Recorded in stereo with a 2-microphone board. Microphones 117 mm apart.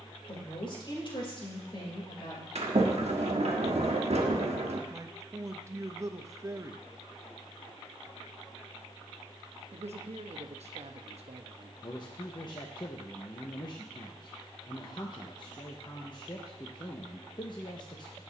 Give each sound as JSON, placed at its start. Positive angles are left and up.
{"t": 0.3, "sound": "a woman speaking", "side_deg": 45, "distance_m": 3.5}
{"t": 2.5, "sound": "a sliding door", "side_deg": -65, "distance_m": 1.2}
{"t": 4.9, "sound": "a man speaking", "side_deg": -25, "distance_m": 0.7}
{"t": 9.7, "sound": "a man speaking", "side_deg": -65, "distance_m": 1.0}
{"t": 11.8, "sound": "a man speaking", "side_deg": 40, "distance_m": 0.9}